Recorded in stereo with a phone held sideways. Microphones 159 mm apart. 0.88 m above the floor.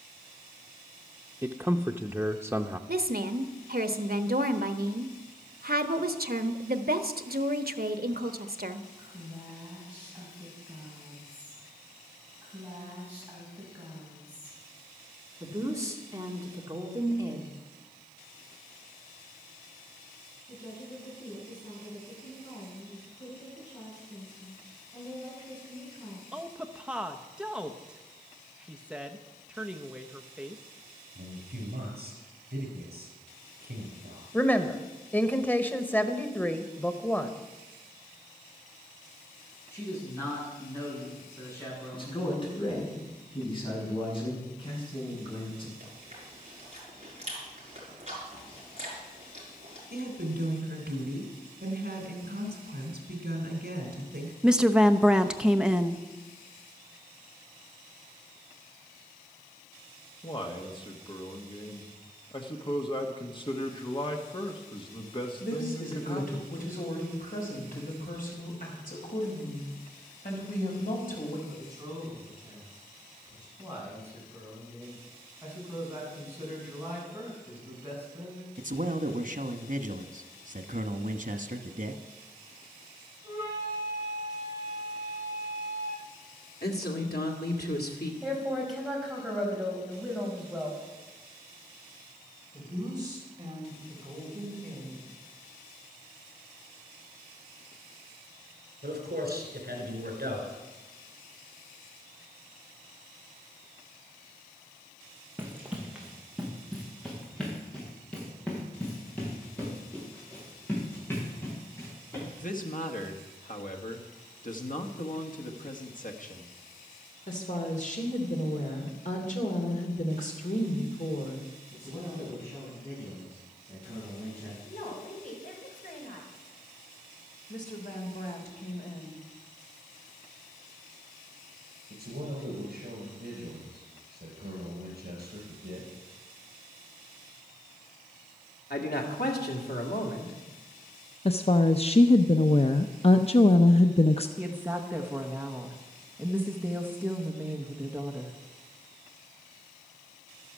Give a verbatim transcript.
It comforted her somehow. This man, Harrison Van Doren by name, had what was termed the best jewelry trade in Colchester. Clash of the Guns. Clash of the Guns. The Goose and the Golden Egg. The judges of the field decided that the two lions was clear of the shot against him, and they left her to the client. Oh, Papa, don't! She said, turning away her face. In a few months, Vidigus, king of God. Remember, Incantation seventy-three, Book one. She does not know you, so the chaperone. To go into bed, he decided wisely, casting a glance at Doctor. He had been doing her duty, and had in consequence begun again to think. Mister Van Brandt came in. Why, answered Burlingame, I suppose I'd consider July first as the best thing. This is an act which is already present in the person who acts accordingly, and we have not to wait the control of the chance. Why, answered Burlingame, I suppose I'd consider July first as the best thing. It's well that we're showing vigilance, said Colonel Winchester to Dick. Instantly, Don leaped to his feet. Therefore, I cannot conquer Revendell, and win all as well. The Goose and the Golden Egg. But of course, it had to be worked out. This matter, however, does not belong to the present section. As far as she had been aware, Aunt Joanna had been extremely poor. It's well that we're showing vigilance, said Colonel Winchester. No, indeed, it looks very nice. Mister Van Brandt came in. It's well that we're showing vigilance, said Colonel Winchester to Dick. I do not question for a moment. As far as she had been aware, Aunt Joanna had been ex- He had sat there for an hour, and Missus Dale still remained with her daughter.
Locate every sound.
1.4 s a man speaking: 15° right (ahead or behind), 0.5 m
2.9 s a woman speaking: 70° right (ahead or behind), 0.9 m
9.0 s a woman speaking: 10° right (ahead or behind), 5 m
15.4 s a woman speaking: 20° right (ahead or behind), 2.5 m
20.5 s a woman speaking: 25° left (ahead or behind), 9 m
26.3 s a woman speaking: 5° right (ahead or behind), 0.8 m
31.1 s a man speaking: 80° right, 5 m
34.3 s a woman speaking: 10° left (ahead or behind), 1.0 m
39.7 s a man speaking: 15° left (ahead or behind), 7.5 m
41.9 s a man speaking: 30° left (ahead or behind), 6.5 m
45.8 s chewing: 40° right (ahead or behind), 5.5 m
49.9 s a woman speaking: 75° right (ahead or behind), 3.5 m
54.4 s a woman speaking: 5° right (ahead or behind), 0.7 m
60.2 s a man speaking: 30° left (ahead or behind), 1.7 m
65.4 s a woman speaking: 60° left (ahead or behind), 5 m
71.5 s a man speaking: 20° right (ahead or behind), 9 m
73.6 s a man speaking: 15° right (ahead or behind), 6 m
78.6 s a man speaking: 55° right (ahead or behind), 1.0 m
83.2 s a flute: 10° right (ahead or behind), 8 m
86.6 s a woman speaking: 80° left, 2.0 m
88.2 s a man speaking: centre (ahead or behind), 4 m
92.5 s a woman speaking: 25° right (ahead or behind), 4.5 m
98.8 s a man speaking: 75° right (ahead or behind), 4.5 m
105.4 s running footsteps: 15° right (ahead or behind), 3 m; by 112.2 s 15° left (ahead or behind), 11 m
112.4 s a man speaking: 55° left (ahead or behind), 1.6 m
117.3 s a woman speaking: 55° left (ahead or behind), 3 m
121.7 s a man speaking: 15° left (ahead or behind), 7 m
124.7 s a woman speaking: 55° left (ahead or behind), 3.5 m
127.5 s a woman speaking: 50° left (ahead or behind), 3 m
131.9 s a man speaking: 75° right (ahead or behind), 5 m
138.7 s a man speaking: 75° left (ahead or behind), 2.5 m
141.2 s a woman speaking: 40° left (ahead or behind), 0.5 m
144.4 s a woman speaking: 10° right (ahead or behind), 1.3 m